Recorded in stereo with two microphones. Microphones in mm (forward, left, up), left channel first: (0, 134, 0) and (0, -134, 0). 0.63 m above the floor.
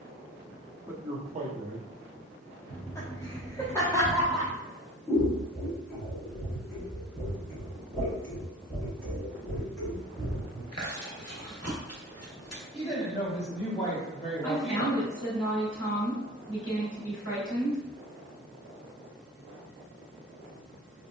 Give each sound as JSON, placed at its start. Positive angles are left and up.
{"t": 0.9, "sound": "a man speaking", "side_deg": -10, "distance_m": 0.7}
{"t": 2.7, "sound": "laughter", "side_deg": 10, "distance_m": 0.8}
{"t": 5.1, "sound": "scissors", "side_deg": 0, "distance_m": 1.5}
{"t": 10.7, "sound": "chewing", "side_deg": 75, "distance_m": 0.8}
{"t": 12.7, "sound": "a woman speaking", "side_deg": 25, "distance_m": 1.3}
{"t": 14.4, "sound": "a woman speaking", "side_deg": -50, "distance_m": 1.6}